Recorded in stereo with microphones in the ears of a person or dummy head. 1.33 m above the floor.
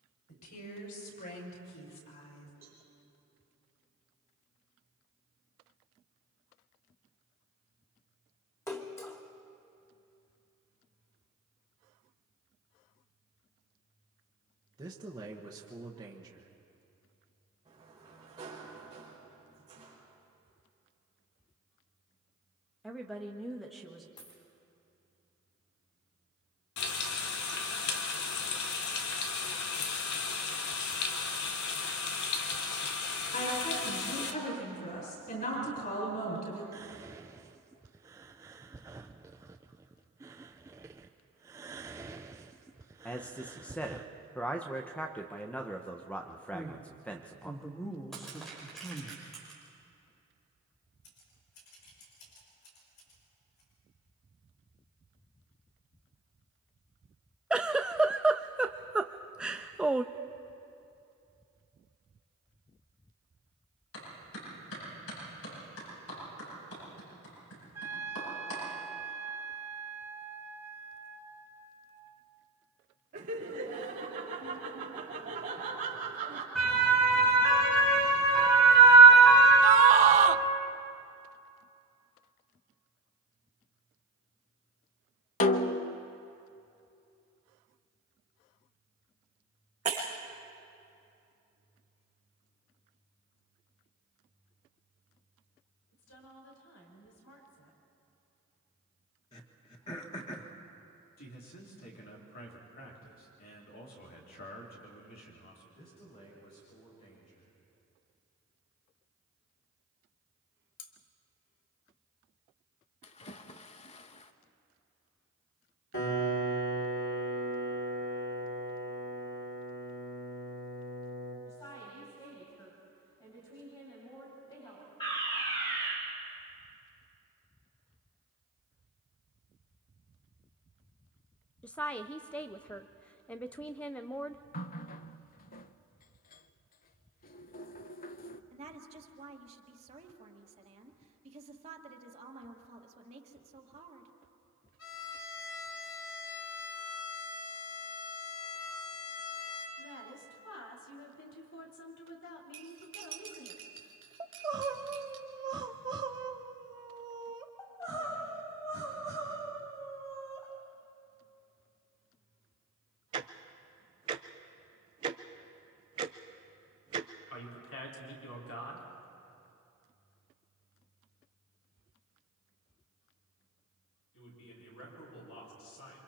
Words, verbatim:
The tears sprang to Keith's eyes. This delay was full of danger. Everybody knew that she was... I expect you to do everything for us, and not to call a moment of... As Sissy said it, her eyes were attracted by another of those rotten fragments of fence upon the rules which determine. Oh. All the time in the smart set. She has since taken up private practice and also had charge of a mission hospital. This delay was full of danger. Society stayed her, and between him and Mort, they held it. Josiah, he stayed with her, and between him and Mord... And that is just why you should be sorry for me, said Anne, because the thought that it is all my own fault is what makes it so hard. That is twice you have been to Fort Sumter without meaning to go, isn't it? To meet your God? It would be an irreparable loss to science.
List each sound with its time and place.
0.3 s a woman speaking: 60° left (ahead or behind), 5.5 m
2.6 s a cowbell: 10° right (ahead or behind), 5.5 m
8.7 s a splash: 15° left (ahead or behind), 2.0 m
14.8 s a man speaking: 25° right (ahead or behind), 1.3 m
17.6 s a sliding door: 20° right (ahead or behind), 6 m
22.8 s a woman speaking: centre (ahead or behind), 1.9 m
24.2 s a dropped coin: 25° left (ahead or behind), 3 m
26.8 s frying: 55° left (ahead or behind), 1.3 m
33.3 s a woman speaking: 50° left (ahead or behind), 5 m
36.7 s whispering: 20° right (ahead or behind), 0.7 m
43.0 s a man speaking: 5° left (ahead or behind), 0.9 m
46.5 s a man speaking: 15° left (ahead or behind), 1.8 m
48.1 s crushing: centre (ahead or behind), 5 m
51.0 s scissors: 55° left (ahead or behind), 5 m
57.5 s a giggle: 5° right (ahead or behind), 0.5 m
60.1 s a flute: 85° right, 3.5 m
63.9 s a clap: 90° left, 8.5 m
67.8 s a trumpet: 15° right (ahead or behind), 1.3 m
73.1 s laughter: 40° right (ahead or behind), 3.5 m
76.5 s a siren: centre (ahead or behind), 6 m; by 80.2 s 5° left (ahead or behind), 8 m
79.6 s a scream: 40° right (ahead or behind), 0.6 m
85.4 s a snare drum: 45° left (ahead or behind), 0.7 m
89.8 s breaking glass: 25° right (ahead or behind), 4.5 m
95.9 s a woman speaking: 75° left (ahead or behind), 4.5 m
99.3 s throat clearing: 30° left (ahead or behind), 1.8 m
101.2 s a man speaking: 45° left (ahead or behind), 3.5 m
105.7 s a man speaking: 25° left (ahead or behind), 7 m
110.8 s cutlery clinking: 65° left (ahead or behind), 1.3 m
113.0 s a splash: 35° left (ahead or behind), 0.8 m
115.9 s a piano: 65° left (ahead or behind), 3 m
121.5 s a woman speaking: 20° left (ahead or behind), 7 m
125.0 s a fire alarm: 20° left (ahead or behind), 4 m
131.6 s a woman speaking: 5° left (ahead or behind), 0.7 m
134.5 s a running tap: 45° left (ahead or behind), 0.5 m
138.5 s a woman speaking: 35° right (ahead or behind), 1.6 m
144.8 s a violin: 90° left, 5 m
149.8 s a woman speaking: 60° left (ahead or behind), 3 m
152.5 s cutlery clinking: 35° right (ahead or behind), 1.5 m
154.2 s crying: 20° right (ahead or behind), 0.9 m
157.6 s crying: 20° left (ahead or behind), 4.5 m
163.1 s ticking: 20° right (ahead or behind), 0.6 m
167.3 s a man speaking: 85° left, 4 m
174.1 s a man speaking: 80° left, 6.5 m